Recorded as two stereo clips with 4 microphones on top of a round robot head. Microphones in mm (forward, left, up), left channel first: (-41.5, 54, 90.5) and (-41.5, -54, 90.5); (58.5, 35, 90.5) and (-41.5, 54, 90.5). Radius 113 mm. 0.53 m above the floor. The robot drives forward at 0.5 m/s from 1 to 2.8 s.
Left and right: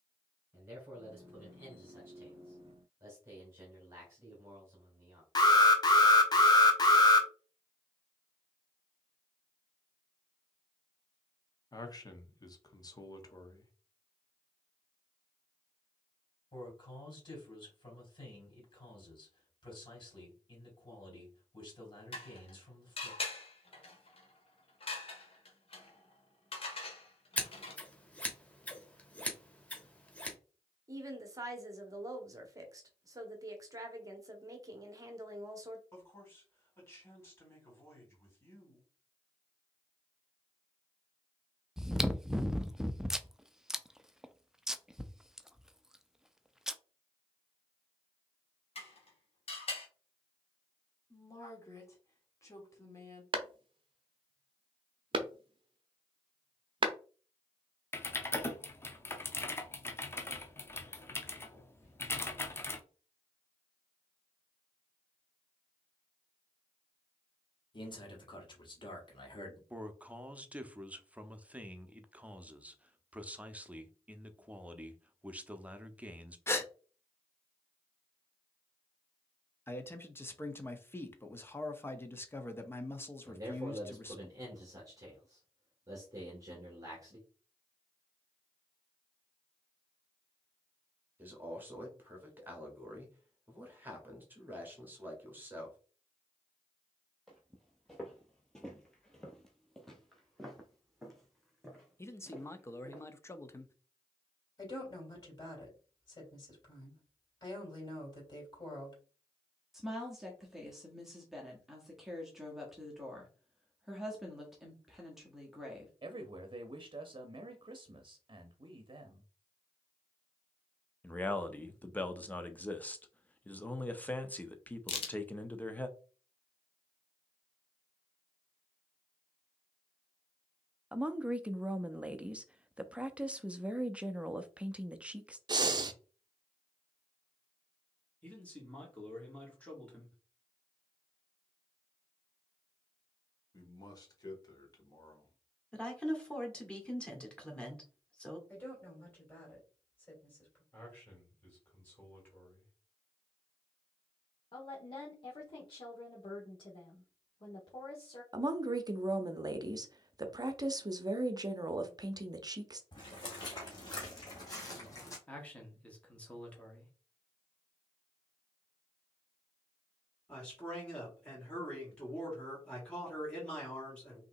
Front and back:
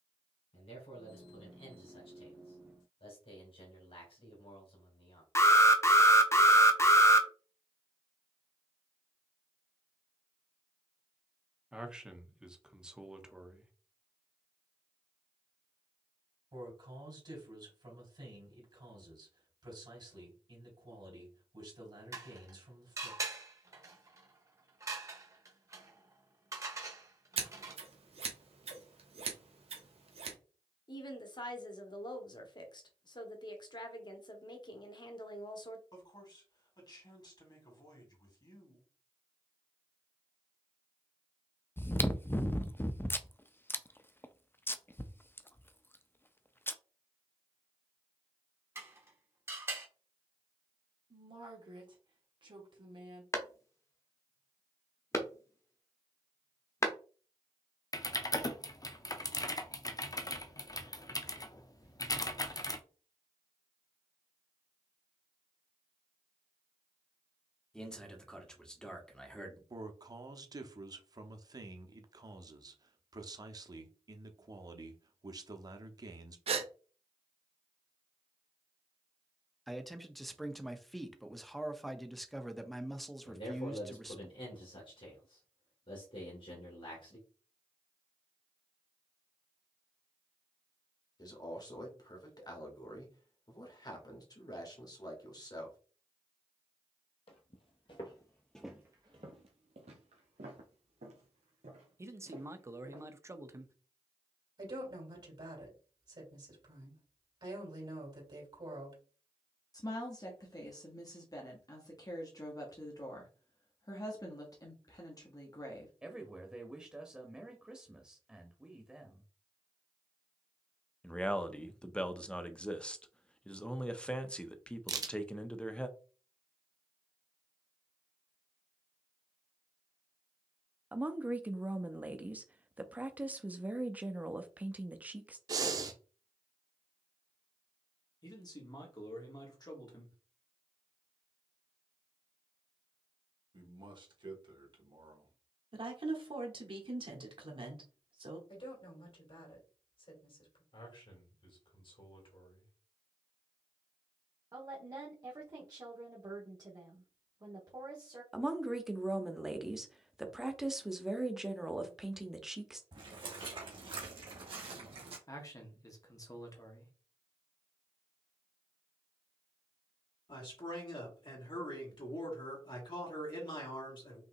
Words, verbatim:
and therefore let us put an end to such tales, lest they engender laxity of morals among the young. Action is consolatory. For a cause differs from a thing it causes, precisely in the quality which the latter gains from the former. Even the sizes of the loaves are fixed, so that the extravagance of making and handling all sorts... Of course, a chance to make a voyage with you. Margaret, choked the man. The inside of the cottage was dark, and I heard... For a cause differs from a thing it causes, precisely in the quality which the latter gains. I attempted to spring to my feet, but was horrified to discover that my muscles refused to respond. Therefore, let us put an end to such tales, lest they engender laxity. Is also a perfect allegory of what happens to rationalists like yourself. He didn't see Michael, or he might have troubled him. I don't know much about it, said Missus Prime. I only know that they've quarreled. Smiles decked the face of Missus Bennet as the carriage drove up to the door. Her husband looked impenetrably grave. Everywhere they wished us a Merry Christmas, and we them. In reality, the bell does not exist. It is only a fancy that people have taken into their head. Among Greek and Roman ladies, the practice was very general of painting the cheeks. He didn't see Michael, or he might have troubled him. We must get there tomorrow. But I can afford to be contented, Clement, so... I don't know much about it, said Missus Prime. Action is consolatory. Oh, let none ever think children a burden to them. When the poorest circle... Among Greek and Roman ladies, the practice was very general of painting the cheeks. Action is consolatory. I sprang up, and hurrying toward her, I caught her in my arms and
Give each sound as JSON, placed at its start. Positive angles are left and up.
{"t": 0.5, "sound": "a man speaking", "azimuth_deg": -15, "distance_m": 3.5}
{"t": 5.3, "sound": "an alarm", "azimuth_deg": 50, "distance_m": 0.9}
{"t": 11.7, "sound": "a man speaking", "azimuth_deg": 90, "distance_m": 1.0}
{"t": 16.5, "sound": "a man speaking", "azimuth_deg": 135, "distance_m": 3.0}
{"t": 22.1, "sound": "dishes clattering", "azimuth_deg": 115, "distance_m": 1.3}
{"t": 27.4, "sound": "scissors", "azimuth_deg": 165, "distance_m": 1.2}
{"t": 30.9, "sound": "a woman speaking", "azimuth_deg": -40, "distance_m": 1.1}
{"t": 35.9, "sound": "a man speaking", "azimuth_deg": 25, "distance_m": 3.0}
{"t": 41.8, "sound": "chewing", "azimuth_deg": -10, "distance_m": 0.6}
{"t": 48.8, "sound": "dishes clattering", "azimuth_deg": 105, "distance_m": 1.7}
{"t": 51.1, "sound": "a woman speaking", "azimuth_deg": 145, "distance_m": 1.6}
{"t": 53.3, "sound": "a clap", "azimuth_deg": -65, "distance_m": 0.8}
{"t": 57.9, "sound": "typing on a keyboard", "azimuth_deg": 30, "distance_m": 0.7}
{"t": 61.8, "sound": "whispering", "azimuth_deg": 5, "distance_m": 2.0}
{"t": 67.7, "sound": "a man speaking", "azimuth_deg": 70, "distance_m": 1.6}
{"t": 69.7, "sound": "a man speaking", "azimuth_deg": -160, "distance_m": 0.9}
{"t": 76.5, "sound": "a gasp", "azimuth_deg": 155, "distance_m": 0.7}
{"t": 79.7, "sound": "a man speaking", "azimuth_deg": 75, "distance_m": 0.9}
{"t": 83.2, "sound": "a man speaking", "azimuth_deg": -35, "distance_m": 2.0}
{"t": 91.2, "sound": "a man speaking", "azimuth_deg": -25, "distance_m": 1.7}
{"t": 97.3, "sound": "footsteps", "azimuth_deg": 0, "distance_m": 0.9}
{"t": 102.0, "sound": "a man speaking", "azimuth_deg": 135, "distance_m": 0.8}
{"t": 104.6, "sound": "a woman speaking", "azimuth_deg": 140, "distance_m": 3.0}
{"t": 109.7, "sound": "a woman speaking", "azimuth_deg": -5, "distance_m": 1.3}
{"t": 116.0, "sound": "a man speaking", "azimuth_deg": -115, "distance_m": 0.9}
{"t": 121.0, "sound": "a man speaking", "azimuth_deg": 50, "distance_m": 0.7}
{"t": 124.9, "sound": "a crack", "azimuth_deg": 120, "distance_m": 0.8}
{"t": 130.9, "sound": "a woman speaking", "azimuth_deg": -150, "distance_m": 0.6}
{"t": 135.5, "sound": "breathing", "azimuth_deg": -140, "distance_m": 0.6}
{"t": 138.2, "sound": "a man speaking", "azimuth_deg": 20, "distance_m": 2.0}
{"t": 143.5, "sound": "a man speaking", "azimuth_deg": 140, "distance_m": 1.9}
{"t": 145.7, "sound": "a woman speaking", "azimuth_deg": 170, "distance_m": 1.8}
{"t": 148.5, "sound": "a woman speaking", "azimuth_deg": 15, "distance_m": 2.5}
{"t": 150.7, "sound": "a man speaking", "azimuth_deg": 15, "distance_m": 2.5}
{"t": 154.5, "sound": "a woman speaking", "azimuth_deg": 120, "distance_m": 1.4}
{"t": 158.3, "sound": "a woman speaking", "azimuth_deg": -105, "distance_m": 0.8}
{"t": 162.9, "sound": "footsteps", "azimuth_deg": 135, "distance_m": 3.0}
{"t": 165.3, "sound": "a man speaking", "azimuth_deg": 20, "distance_m": 1.4}
{"t": 170.3, "sound": "a man speaking", "azimuth_deg": 15, "distance_m": 2.5}